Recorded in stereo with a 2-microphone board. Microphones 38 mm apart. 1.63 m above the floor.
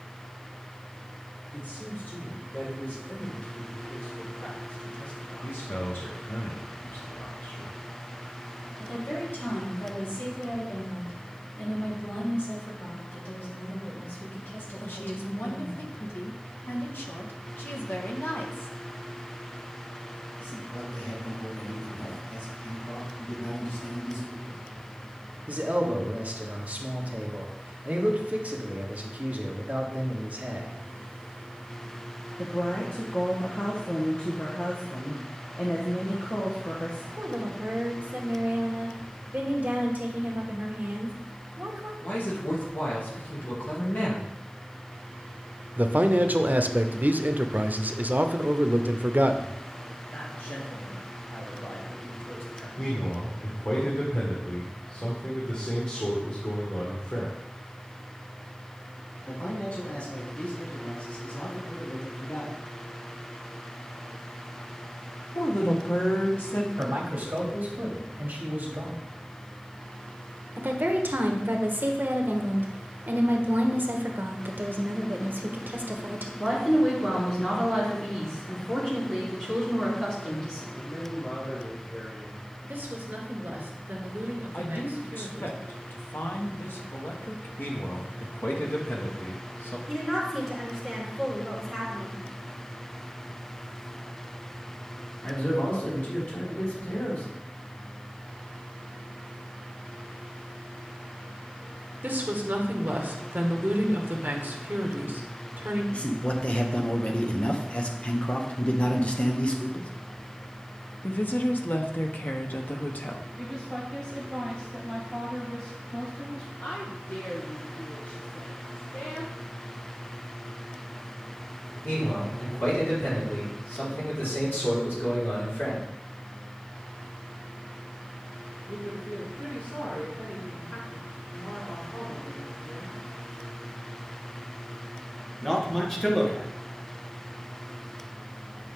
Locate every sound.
1.5 s a man speaking: 65° left (ahead or behind), 5 m; by 5.5 s 30° left (ahead or behind), 2.0 m
5.4 s a man speaking: 85° left, 1.2 m
8.8 s a woman speaking: 80° left, 3.5 m
14.8 s a woman speaking: 80° left, 1.6 m
20.4 s a man speaking: 85° left, 4 m
25.5 s a man speaking: 45° right (ahead or behind), 1.5 m
32.4 s a woman speaking: 45° left (ahead or behind), 1.3 m
37.2 s a woman speaking: 50° right (ahead or behind), 2 m
42.0 s a man speaking: 60° left (ahead or behind), 2.5 m
45.8 s a man speaking: 55° right (ahead or behind), 0.6 m
50.1 s a man speaking: 75° left (ahead or behind), 2.5 m
52.8 s a man speaking: 50° left (ahead or behind), 1.8 m
59.2 s a man speaking: 50° left (ahead or behind), 5 m
65.3 s a woman speaking: 70° left (ahead or behind), 1.6 m
66.8 s a man speaking: 55° right (ahead or behind), 2.5 m
70.6 s a woman speaking: 65° right (ahead or behind), 1.3 m
76.4 s a woman speaking: 20° left (ahead or behind), 3 m
80.7 s a man speaking: 40° left (ahead or behind), 2 m
82.7 s a woman speaking: 70° right (ahead or behind), 2.5 m
84.5 s a man speaking: 75° left (ahead or behind), 1.4 m
87.6 s a man speaking: 75° left (ahead or behind), 1.8 m
89.9 s a woman speaking: 5° left (ahead or behind), 3.5 m
95.2 s a man speaking: 65° left (ahead or behind), 3.5 m
102.0 s a woman speaking: 60° right (ahead or behind), 1.5 m
105.9 s a man speaking: 35° left (ahead or behind), 1.1 m
111.0 s a woman speaking: 55° left (ahead or behind), 0.9 m
113.4 s a woman speaking: 15° left (ahead or behind), 3 m
116.6 s a woman speaking: 50° left (ahead or behind), 1.0 m
121.8 s a man speaking: 70° left (ahead or behind), 5 m
128.7 s a woman speaking: 55° left (ahead or behind), 4 m
135.4 s a man speaking: 10° left (ahead or behind), 1.5 m